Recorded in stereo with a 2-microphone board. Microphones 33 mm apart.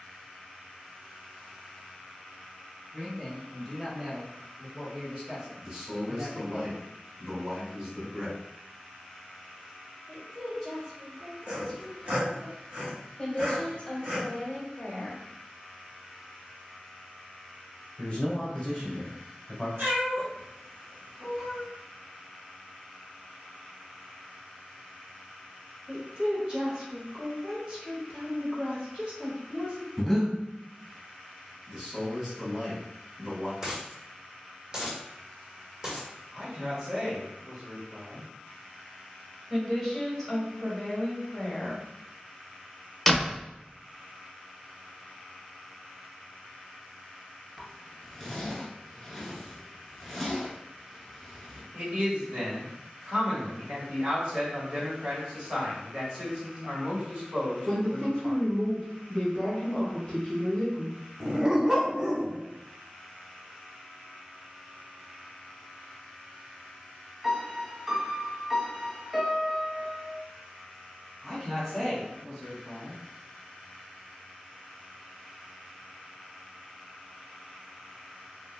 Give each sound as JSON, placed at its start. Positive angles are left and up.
{"t": 2.9, "sound": "a man speaking", "side_deg": 25, "distance_m": 1.3}
{"t": 5.6, "sound": "a man speaking", "side_deg": -20, "distance_m": 1.4}
{"t": 10.1, "sound": "a woman speaking", "side_deg": -10, "distance_m": 1.6}
{"t": 11.5, "sound": "sawing", "side_deg": -50, "distance_m": 1.1}
{"t": 13.2, "sound": "a woman speaking", "side_deg": 25, "distance_m": 1.2}
{"t": 18.0, "sound": "a man speaking", "side_deg": 30, "distance_m": 1.2}
{"t": 19.8, "sound": "a cat meowing", "side_deg": -65, "distance_m": 1.5}
{"t": 25.9, "sound": "a woman speaking", "side_deg": -35, "distance_m": 1.2}
{"t": 30.0, "sound": "breathing", "side_deg": 5, "distance_m": 0.6}
{"t": 31.7, "sound": "a man speaking", "side_deg": -25, "distance_m": 1.0}
{"t": 33.6, "sound": "a dropped coin", "side_deg": -25, "distance_m": 1.6}
{"t": 36.3, "sound": "a man speaking", "side_deg": -15, "distance_m": 1.0}
{"t": 39.5, "sound": "a woman speaking", "side_deg": 0, "distance_m": 1.4}
{"t": 43.1, "sound": "a door slam", "side_deg": 5, "distance_m": 0.5}
{"t": 47.6, "sound": "a zipper", "side_deg": 0, "distance_m": 0.8}
{"t": 51.7, "sound": "a man speaking", "side_deg": -40, "distance_m": 1.9}
{"t": 57.6, "sound": "a woman speaking", "side_deg": 25, "distance_m": 1.3}
{"t": 61.2, "sound": "a dog barking", "side_deg": -25, "distance_m": 0.7}
{"t": 67.2, "sound": "a piano", "side_deg": -5, "distance_m": 0.6}
{"t": 71.2, "sound": "a man speaking", "side_deg": -10, "distance_m": 1.8}